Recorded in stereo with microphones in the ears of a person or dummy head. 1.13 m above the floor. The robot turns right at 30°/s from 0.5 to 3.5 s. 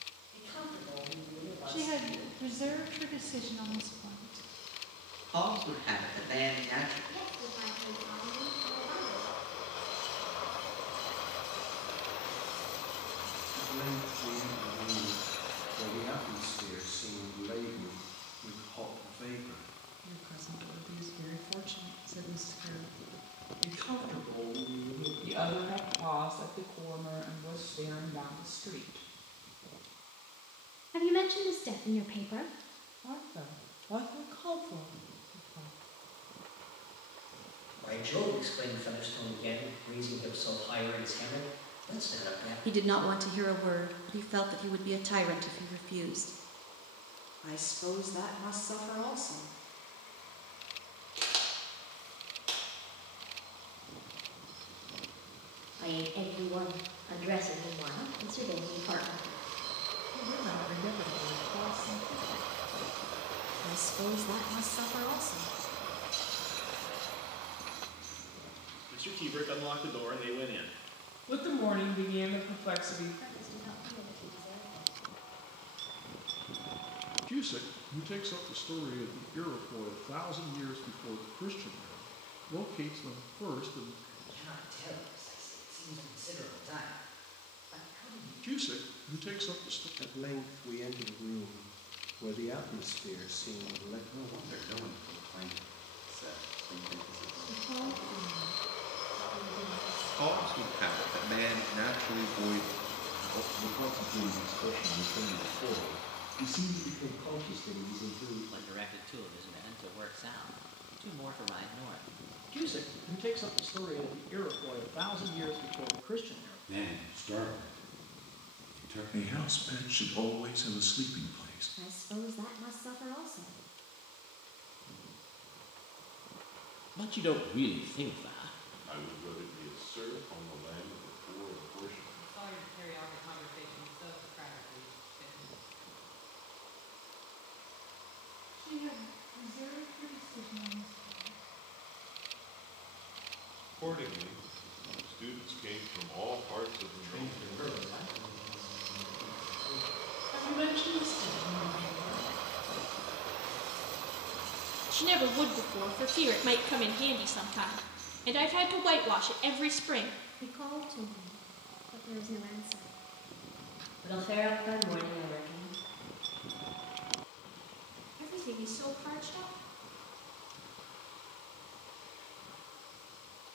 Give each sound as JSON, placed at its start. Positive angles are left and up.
{"t": 0.3, "sound": "a man speaking", "azimuth_deg": 145, "distance_m": 3.5}
{"t": 1.7, "sound": "a woman speaking", "azimuth_deg": -170, "distance_m": 0.9}
{"t": 5.3, "sound": "a man speaking", "side_deg": -65, "distance_m": 1.7}
{"t": 7.1, "sound": "a woman speaking", "side_deg": -60, "distance_m": 3.0}
{"t": 13.5, "sound": "a man speaking", "side_deg": 5, "distance_m": 1.6}
{"t": 20.0, "sound": "a woman speaking", "side_deg": -55, "distance_m": 1.0}
{"t": 23.6, "sound": "a man speaking", "side_deg": -75, "distance_m": 2.0}
{"t": 25.2, "sound": "a woman speaking", "side_deg": -35, "distance_m": 0.8}
{"t": 30.9, "sound": "a woman speaking", "side_deg": 10, "distance_m": 0.5}
{"t": 33.0, "sound": "a woman speaking", "side_deg": -25, "distance_m": 0.8}
{"t": 37.8, "sound": "a man speaking", "side_deg": 65, "distance_m": 2.5}
{"t": 42.6, "sound": "a woman speaking", "side_deg": -60, "distance_m": 0.7}
{"t": 47.4, "sound": "a woman speaking", "side_deg": 55, "distance_m": 1.1}
{"t": 51.2, "sound": "a crack", "side_deg": -65, "distance_m": 1.3}
{"t": 55.8, "sound": "a woman speaking", "side_deg": -50, "distance_m": 1.3}
{"t": 60.1, "sound": "a woman speaking", "side_deg": -70, "distance_m": 0.7}
{"t": 63.6, "sound": "a woman speaking", "side_deg": -65, "distance_m": 0.7}
{"t": 68.9, "sound": "a man speaking", "side_deg": -10, "distance_m": 1.0}
{"t": 71.3, "sound": "a woman speaking", "side_deg": 40, "distance_m": 1.1}
{"t": 73.2, "sound": "a woman speaking", "side_deg": 60, "distance_m": 2.0}
{"t": 77.3, "sound": "a man speaking", "side_deg": 0, "distance_m": 0.5}
{"t": 84.0, "sound": "a man speaking", "side_deg": -5, "distance_m": 2.0}
{"t": 88.4, "sound": "a man speaking", "side_deg": 0, "distance_m": 0.9}
{"t": 90.0, "sound": "a man speaking", "side_deg": 15, "distance_m": 0.8}
{"t": 94.1, "sound": "a man speaking", "side_deg": -70, "distance_m": 1.7}
{"t": 97.5, "sound": "a woman speaking", "side_deg": -85, "distance_m": 2.5}
{"t": 100.2, "sound": "a man speaking", "side_deg": -50, "distance_m": 0.8}
{"t": 103.5, "sound": "a man speaking", "side_deg": 65, "distance_m": 1.0}
{"t": 108.5, "sound": "a man speaking", "side_deg": -30, "distance_m": 0.6}
{"t": 112.5, "sound": "a man speaking", "side_deg": 10, "distance_m": 0.9}
{"t": 116.7, "sound": "a man speaking", "side_deg": -40, "distance_m": 0.9}
{"t": 119.1, "sound": "a man speaking", "side_deg": 10, "distance_m": 0.9}
{"t": 121.8, "sound": "a woman speaking", "side_deg": -15, "distance_m": 0.6}
{"t": 127.0, "sound": "a man speaking", "side_deg": 20, "distance_m": 0.5}
{"t": 128.9, "sound": "a man speaking", "side_deg": -10, "distance_m": 1.7}
{"t": 132.1, "sound": "a man speaking", "side_deg": 10, "distance_m": 1.8}
{"t": 138.6, "sound": "a woman speaking", "side_deg": -65, "distance_m": 2.0}
{"t": 143.8, "sound": "a man speaking", "side_deg": -10, "distance_m": 1.2}
{"t": 146.9, "sound": "a man speaking", "side_deg": 75, "distance_m": 2.0}
{"t": 150.3, "sound": "a woman speaking", "side_deg": -40, "distance_m": 3.0}
{"t": 154.9, "sound": "a woman speaking", "side_deg": -35, "distance_m": 0.6}
{"t": 160.4, "sound": "a woman speaking", "side_deg": -10, "distance_m": 0.9}
{"t": 164.0, "sound": "a woman speaking", "side_deg": 40, "distance_m": 1.2}
{"t": 168.2, "sound": "a woman speaking", "side_deg": -80, "distance_m": 1.2}